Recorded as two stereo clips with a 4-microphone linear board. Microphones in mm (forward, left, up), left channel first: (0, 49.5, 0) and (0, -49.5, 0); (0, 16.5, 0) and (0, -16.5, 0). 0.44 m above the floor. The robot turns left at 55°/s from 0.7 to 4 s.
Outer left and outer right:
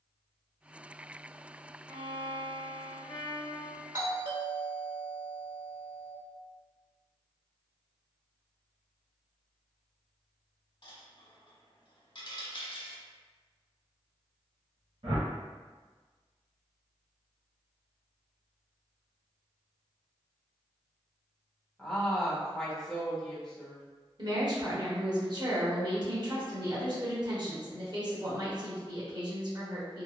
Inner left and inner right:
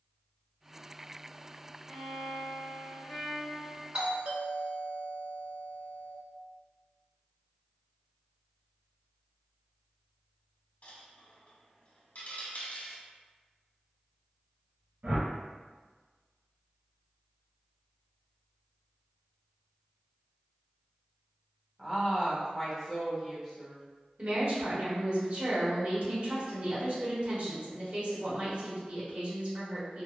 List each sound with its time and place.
1.9 s a violin: 160° right, 1.3 m; by 3.8 s 90° left, 1.3 m
3.9 s a doorbell: 40° right (ahead or behind), 2.0 m; by 6.1 s 45° right (ahead or behind), 2.0 m
10.8 s a dropped coin: 55° left (ahead or behind), 0.6 m
15.0 s a whoosh: 75° right (ahead or behind), 1.6 m
21.8 s a woman speaking: 5° left (ahead or behind), 1.1 m
24.2 s a woman speaking: 50° right (ahead or behind), 1.1 m